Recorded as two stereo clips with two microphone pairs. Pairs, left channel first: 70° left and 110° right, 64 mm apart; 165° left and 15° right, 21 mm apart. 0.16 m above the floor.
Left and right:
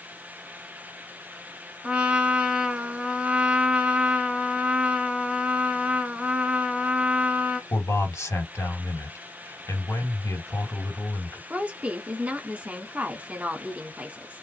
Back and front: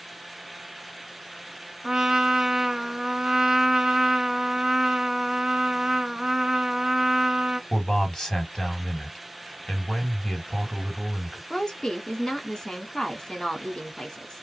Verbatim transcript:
Poor Bob sat down in it, and when he had bought a little and... Roast beef is not the same price in all eating places.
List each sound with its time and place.
1.8 s a trumpet: 65° right, 1.2 m
7.7 s a man speaking: 95° left, 3 m
11.5 s a woman speaking: 155° right, 1.5 m